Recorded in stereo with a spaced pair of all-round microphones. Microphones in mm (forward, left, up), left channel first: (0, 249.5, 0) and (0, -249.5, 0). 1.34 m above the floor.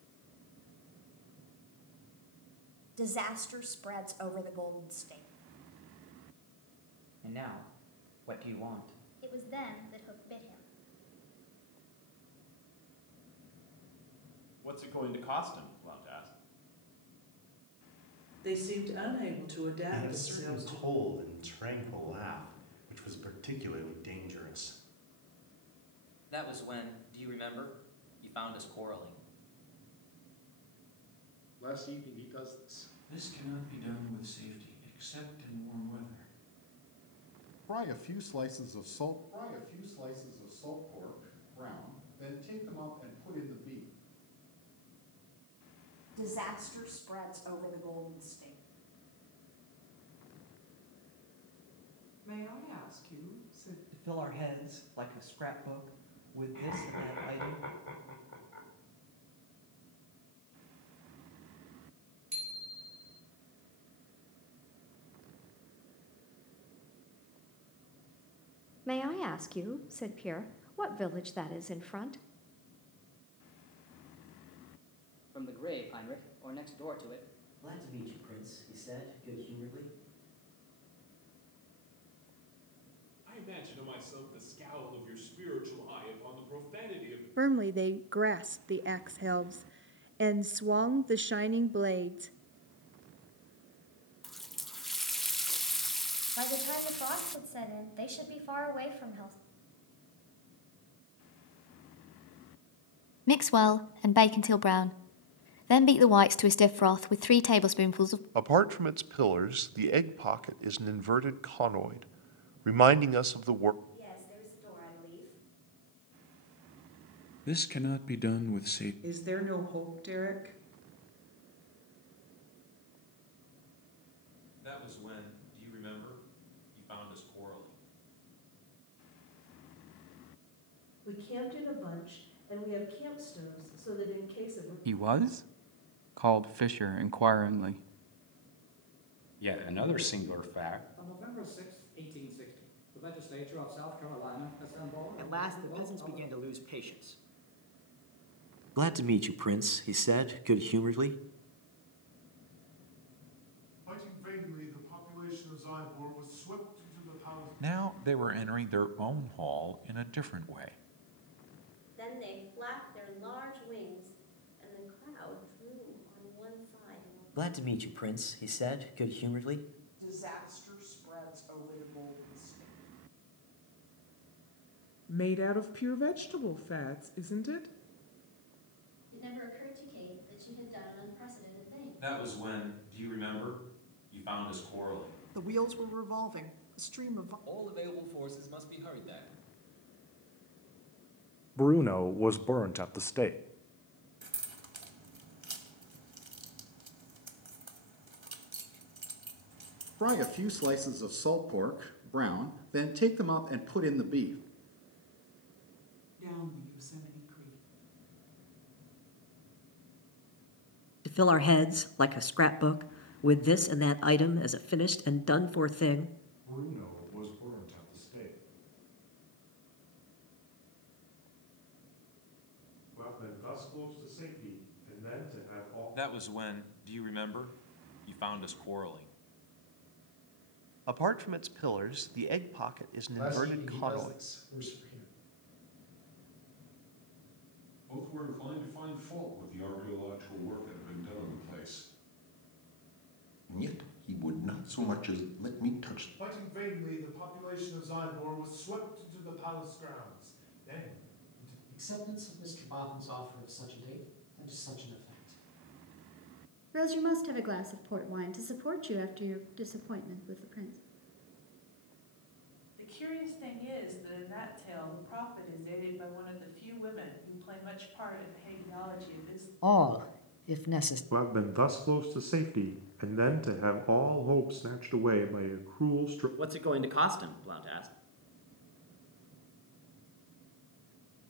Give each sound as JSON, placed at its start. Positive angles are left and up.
{"t": 3.0, "sound": "a woman speaking", "side_deg": -80, "distance_m": 1.8}
{"t": 7.2, "sound": "a man speaking", "side_deg": -80, "distance_m": 1.6}
{"t": 9.2, "sound": "a woman speaking", "side_deg": 80, "distance_m": 2.5}
{"t": 14.6, "sound": "a man speaking", "side_deg": 70, "distance_m": 2.5}
{"t": 18.4, "sound": "a woman speaking", "side_deg": -20, "distance_m": 5.5}
{"t": 19.9, "sound": "a man speaking", "side_deg": -80, "distance_m": 3.5}
{"t": 26.3, "sound": "a man speaking", "side_deg": 85, "distance_m": 2.5}
{"t": 31.6, "sound": "a man speaking", "side_deg": 25, "distance_m": 3.5}
{"t": 33.1, "sound": "a man speaking", "side_deg": 55, "distance_m": 7.0}
{"t": 37.7, "sound": "a man speaking", "side_deg": 55, "distance_m": 0.8}
{"t": 39.3, "sound": "a man speaking", "side_deg": 90, "distance_m": 7.0}
{"t": 46.2, "sound": "a woman speaking", "side_deg": -50, "distance_m": 2.5}
{"t": 52.2, "sound": "a woman speaking", "side_deg": 35, "distance_m": 4.5}
{"t": 53.9, "sound": "a man speaking", "side_deg": -60, "distance_m": 1.7}
{"t": 56.5, "sound": "laughter", "side_deg": 85, "distance_m": 5.0}
{"t": 62.3, "sound": "a bicycle bell", "side_deg": -30, "distance_m": 3.5}
{"t": 68.9, "sound": "a woman speaking", "side_deg": 0, "distance_m": 0.9}
{"t": 75.3, "sound": "a man speaking", "side_deg": 10, "distance_m": 3.0}
{"t": 77.6, "sound": "a man speaking", "side_deg": 0, "distance_m": 7.5}
{"t": 83.3, "sound": "a man speaking", "side_deg": -15, "distance_m": 5.5}
{"t": 87.4, "sound": "a woman speaking", "side_deg": -25, "distance_m": 0.5}
{"t": 94.2, "sound": "a running tap", "side_deg": 0, "distance_m": 0.5}
{"t": 96.4, "sound": "a woman speaking", "side_deg": -55, "distance_m": 2.0}
{"t": 103.3, "sound": "a woman speaking", "side_deg": 50, "distance_m": 0.5}
{"t": 108.3, "sound": "a man speaking", "side_deg": -75, "distance_m": 0.7}
{"t": 113.8, "sound": "a woman speaking", "side_deg": 20, "distance_m": 7.0}
{"t": 117.5, "sound": "a man speaking", "side_deg": 20, "distance_m": 0.9}
{"t": 119.0, "sound": "a woman speaking", "side_deg": -20, "distance_m": 2.5}
{"t": 124.6, "sound": "a man speaking", "side_deg": 70, "distance_m": 5.0}
{"t": 131.1, "sound": "a woman speaking", "side_deg": 30, "distance_m": 4.5}
{"t": 134.8, "sound": "a man speaking", "side_deg": -55, "distance_m": 0.6}
{"t": 139.4, "sound": "a man speaking", "side_deg": 50, "distance_m": 1.2}
{"t": 141.0, "sound": "a man speaking", "side_deg": 25, "distance_m": 3.0}
{"t": 145.2, "sound": "a man speaking", "side_deg": -35, "distance_m": 1.6}
{"t": 148.8, "sound": "a man speaking", "side_deg": -40, "distance_m": 0.8}
{"t": 153.9, "sound": "a man speaking", "side_deg": 35, "distance_m": 10.0}
{"t": 157.6, "sound": "a man speaking", "side_deg": -60, "distance_m": 0.9}
{"t": 161.9, "sound": "a woman speaking", "side_deg": 20, "distance_m": 5.5}
{"t": 167.4, "sound": "a man speaking", "side_deg": 75, "distance_m": 1.1}
{"t": 170.0, "sound": "a woman speaking", "side_deg": -70, "distance_m": 3.0}
{"t": 175.1, "sound": "a woman speaking", "side_deg": 30, "distance_m": 0.6}
{"t": 179.1, "sound": "a woman speaking", "side_deg": 45, "distance_m": 8.0}
{"t": 182.0, "sound": "a man speaking", "side_deg": 55, "distance_m": 7.5}
{"t": 185.3, "sound": "a woman speaking", "side_deg": -35, "distance_m": 1.3}
{"t": 187.5, "sound": "a man speaking", "side_deg": -85, "distance_m": 2.5}
{"t": 191.6, "sound": "a man speaking", "side_deg": 5, "distance_m": 0.8}
{"t": 194.2, "sound": "keys jangling", "side_deg": -65, "distance_m": 1.3}
{"t": 200.0, "sound": "a man speaking", "side_deg": -30, "distance_m": 1.5}
{"t": 206.2, "sound": "a woman speaking", "side_deg": -40, "distance_m": 3.5}
{"t": 211.1, "sound": "a man speaking", "side_deg": 30, "distance_m": 0.7}
{"t": 216.4, "sound": "a man speaking", "side_deg": 50, "distance_m": 5.5}
{"t": 223.0, "sound": "a man speaking", "side_deg": 35, "distance_m": 7.0}
{"t": 225.9, "sound": "a man speaking", "side_deg": 55, "distance_m": 1.1}
{"t": 230.9, "sound": "a man speaking", "side_deg": -60, "distance_m": 0.8}
{"t": 233.2, "sound": "a man speaking", "side_deg": 85, "distance_m": 5.0}
{"t": 237.9, "sound": "a man speaking", "side_deg": 70, "distance_m": 7.0}
{"t": 243.5, "sound": "a man speaking", "side_deg": 60, "distance_m": 2.5}
{"t": 246.2, "sound": "a man speaking", "side_deg": 20, "distance_m": 7.5}
{"t": 251.7, "sound": "a man speaking", "side_deg": 40, "distance_m": 9.5}
{"t": 256.7, "sound": "a woman speaking", "side_deg": -25, "distance_m": 1.9}
{"t": 262.8, "sound": "a woman speaking", "side_deg": 60, "distance_m": 4.5}
{"t": 269.6, "sound": "a man speaking", "side_deg": 45, "distance_m": 1.0}
{"t": 271.1, "sound": "a man speaking", "side_deg": -35, "distance_m": 0.9}
{"t": 276.4, "sound": "a man speaking", "side_deg": -25, "distance_m": 1.5}